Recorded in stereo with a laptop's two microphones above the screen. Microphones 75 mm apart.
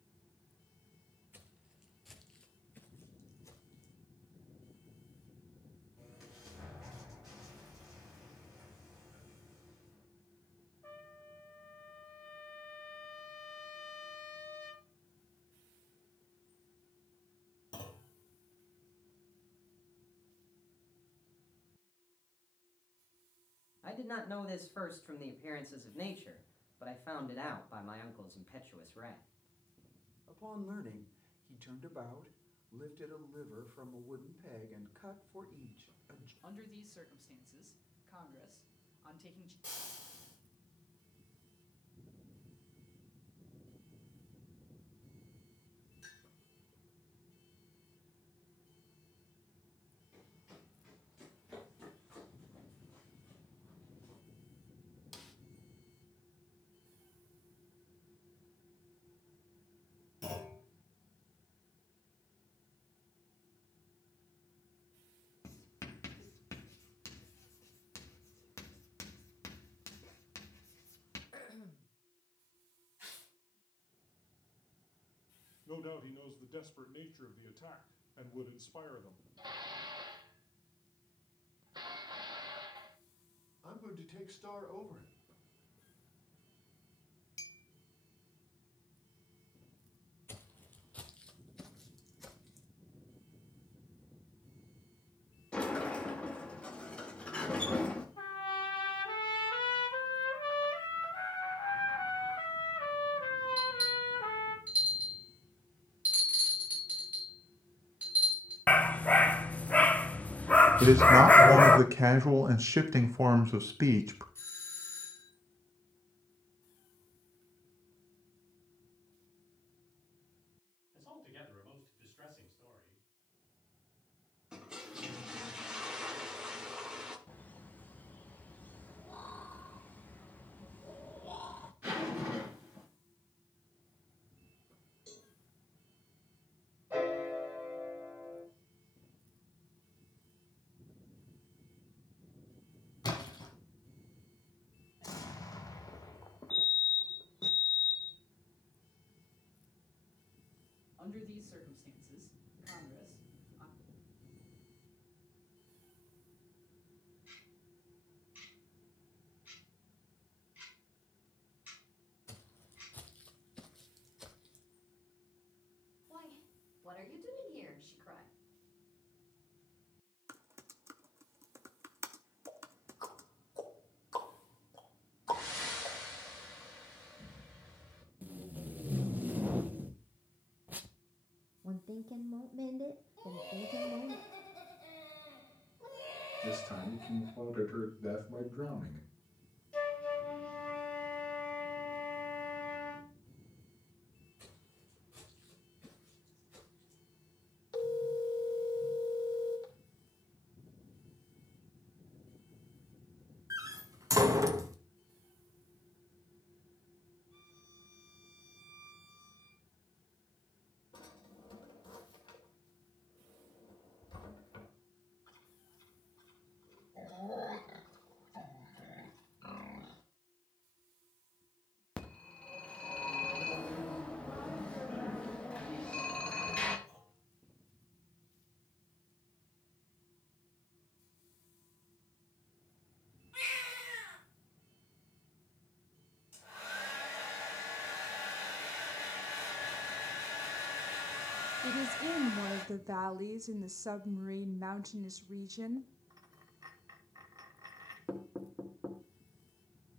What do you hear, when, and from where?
1.3 s footsteps: 20° right (ahead or behind), 1.4 m; by 3.9 s 50° left (ahead or behind), 1.9 m
6.0 s an explosion: 5° right (ahead or behind), 5.5 m
10.8 s a trumpet: 25° left (ahead or behind), 2.0 m
17.7 s a clunk: 65° left (ahead or behind), 1.1 m
23.8 s a man speaking: 25° left (ahead or behind), 1.4 m
30.3 s a woman speaking: 25° right (ahead or behind), 2.5 m
36.4 s a man speaking: centre (ahead or behind), 1.4 m
39.6 s frying: 20° right (ahead or behind), 5 m
46.0 s a clink: 5° right (ahead or behind), 6.5 m
50.1 s running footsteps: 10° right (ahead or behind), 6 m; by 54.2 s 30° left (ahead or behind), 4 m
55.1 s a snare drum: centre (ahead or behind), 0.8 m
60.2 s a clunk: centre (ahead or behind), 4 m
65.4 s writing: 40° left (ahead or behind), 1.4 m
71.3 s throat clearing: 60° left (ahead or behind), 1.1 m
73.0 s tearing paper: 25° right (ahead or behind), 6 m
75.7 s a man speaking: 60° left (ahead or behind), 1.4 m
79.4 s dishes clattering: 60° right (ahead or behind), 1.0 m
83.6 s a man speaking: 5° right (ahead or behind), 3 m
87.4 s a clink: 45° left (ahead or behind), 0.8 m
90.3 s footsteps: 30° left (ahead or behind), 1.1 m; by 92.7 s centre (ahead or behind), 2.5 m
95.5 s a sliding door: 15° left (ahead or behind), 0.9 m
98.2 s a trumpet: 80° left, 1.5 m
103.6 s a bell: 20° right (ahead or behind), 3.5 m
108.7 s a dog barking: 20° left (ahead or behind), 0.5 m
110.8 s a man speaking: 40° right (ahead or behind), 0.7 m
114.3 s a doorbell: 30° left (ahead or behind), 1.3 m
120.9 s a man speaking: 10° right (ahead or behind), 6.5 m
124.5 s a toilet flushing: 5° right (ahead or behind), 1.3 m
127.3 s laughter: 20° left (ahead or behind), 0.9 m
131.8 s a zipper: 20° right (ahead or behind), 4 m
135.1 s a cowbell: 5° left (ahead or behind), 3.5 m
136.9 s a piano: 20° right (ahead or behind), 6 m
143.0 s a splash: 60° left (ahead or behind), 1.6 m
145.0 s an explosion: 45° left (ahead or behind), 0.9 m
146.5 s a fire alarm: 15° left (ahead or behind), 1.8 m
151.0 s a man speaking: 20° right (ahead or behind), 6.5 m
152.7 s a clink: 5° right (ahead or behind), 6 m
157.3 s ticking: 20° right (ahead or behind), 7.5 m
162.3 s footsteps: 35° left (ahead or behind), 1.6 m; by 164.7 s 15° right (ahead or behind), 1.4 m
166.1 s a woman speaking: 10° left (ahead or behind), 4 m
170.3 s typing on a keyboard: 30° right (ahead or behind), 0.6 m
172.5 s ticking: 55° left (ahead or behind), 1.8 m
175.3 s breathing: centre (ahead or behind), 6.5 m
178.2 s tape being pulled: 20° right (ahead or behind), 0.5 m
181.6 s a woman speaking: 50° right (ahead or behind), 0.7 m
183.2 s laughter: 45° left (ahead or behind), 2.5 m
186.4 s a man speaking: centre (ahead or behind), 5.5 m
189.7 s a flute: 15° left (ahead or behind), 0.8 m
194.4 s footsteps: 20° right (ahead or behind), 5 m
197.7 s a phone ringing: 65° left (ahead or behind), 2.5 m
203.5 s a door slam: 45° right (ahead or behind), 0.7 m
207.3 s a violin: 5° left (ahead or behind), 7.5 m
210.9 s a drawer: 80° left, 2.0 m
215.3 s chewing: 50° left (ahead or behind), 3 m
222.0 s a phone ringing: 10° left (ahead or behind), 0.9 m
226.9 s a clunk: 5° right (ahead or behind), 6.5 m
233.3 s a baby crying: 10° right (ahead or behind), 4 m
236.3 s a hair dryer: 20° right (ahead or behind), 7 m
241.6 s a woman speaking: 45° right (ahead or behind), 0.7 m
246.1 s a dropped coin: 45° right (ahead or behind), 0.9 m
248.1 s knocking: 20° right (ahead or behind), 1.8 m